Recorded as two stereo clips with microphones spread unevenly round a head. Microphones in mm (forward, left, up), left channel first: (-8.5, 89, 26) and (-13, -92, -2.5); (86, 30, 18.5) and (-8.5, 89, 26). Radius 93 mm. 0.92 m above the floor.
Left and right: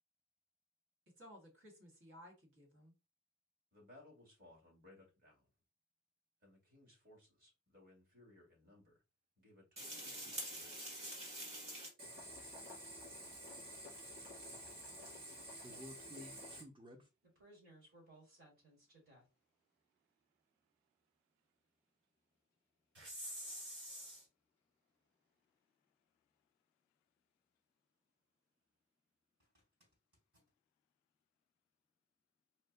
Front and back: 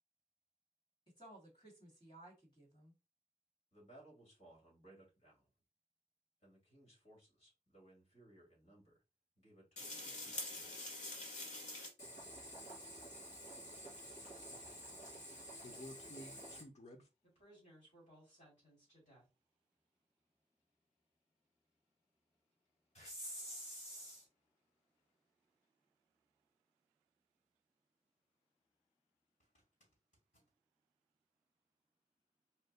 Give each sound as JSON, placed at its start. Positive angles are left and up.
{"t": 1.1, "sound": "a woman speaking", "azimuth_deg": -90, "distance_m": 1.7}
{"t": 3.7, "sound": "a man speaking", "azimuth_deg": -55, "distance_m": 1.9}
{"t": 9.8, "sound": "frying", "azimuth_deg": -30, "distance_m": 1.5}
{"t": 12.0, "sound": "boiling", "azimuth_deg": -50, "distance_m": 3.0}
{"t": 15.6, "sound": "a man speaking", "azimuth_deg": -35, "distance_m": 0.5}
{"t": 17.2, "sound": "a woman speaking", "azimuth_deg": -55, "distance_m": 2.5}
{"t": 22.9, "sound": "a hiss", "azimuth_deg": -65, "distance_m": 2.5}
{"t": 29.4, "sound": "a zipper", "azimuth_deg": -55, "distance_m": 3.0}